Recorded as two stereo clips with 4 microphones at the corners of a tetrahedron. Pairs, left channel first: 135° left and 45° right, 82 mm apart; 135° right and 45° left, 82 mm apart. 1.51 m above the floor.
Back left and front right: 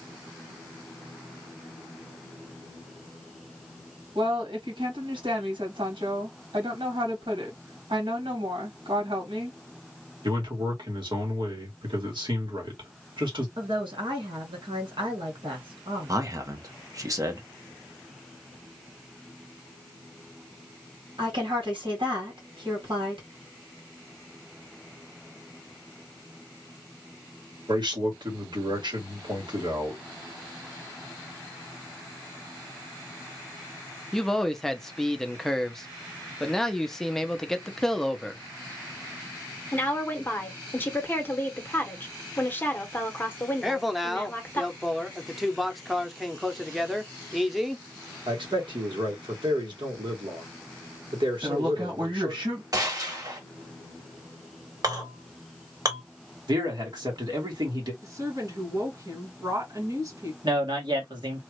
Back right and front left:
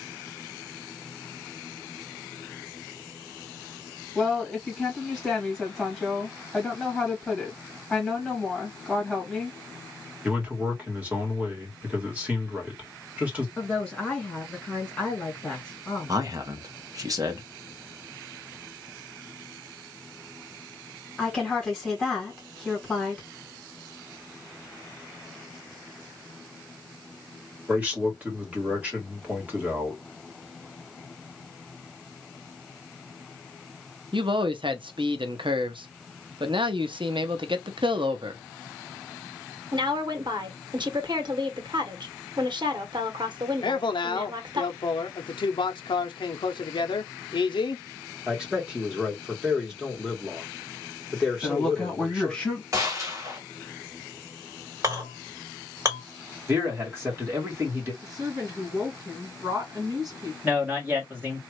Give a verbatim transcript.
Well, if you can't understand me, said Sancho, I don't know how to put it. I know no more. God help me. He went to work in his own way, because it seemed right, just as... Of those I have, the kinds I like best. Oh. I haven't, she said. I can hardly say that, he replied. Bryce looked in the direction he pointed out. You've always had speed and curves, but now you seem able to get the pill over. An hour went by, and she prepared to leave the cottage, when a shadow fell across the window. Careful now, yelled Fuller, as the two boxcars came closer together. Easy. I expect he was right, for fairies don't live long. But they are so look out where you're shooting. Vera had accepted everything he did. The servant who woke him brought a newspaper. No, not yet, was the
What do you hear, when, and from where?
4.2 s a woman speaking: 45° right, 2 m
10.2 s a man speaking: 25° right, 1.9 m
13.6 s a woman speaking: 55° right, 2 m
16.1 s a man speaking: straight ahead, 1.0 m
21.2 s a woman speaking: 50° right, 2.0 m
27.7 s a man speaking: 25° right, 2 m
34.1 s a man speaking: 50° left, 0.6 m
39.7 s a woman speaking: 70° left, 1.0 m
43.6 s a man speaking: 135° right, 0.6 m
48.3 s a man speaking: 35° right, 1.8 m
51.4 s a man speaking: 55° right, 1.7 m
52.7 s a gunshot: 5° right, 1.5 m
54.8 s a clink: 10° right, 2 m
56.5 s a man speaking: 15° right, 1.9 m
58.0 s a woman speaking: straight ahead, 2 m
60.4 s a man speaking: 20° right, 1.8 m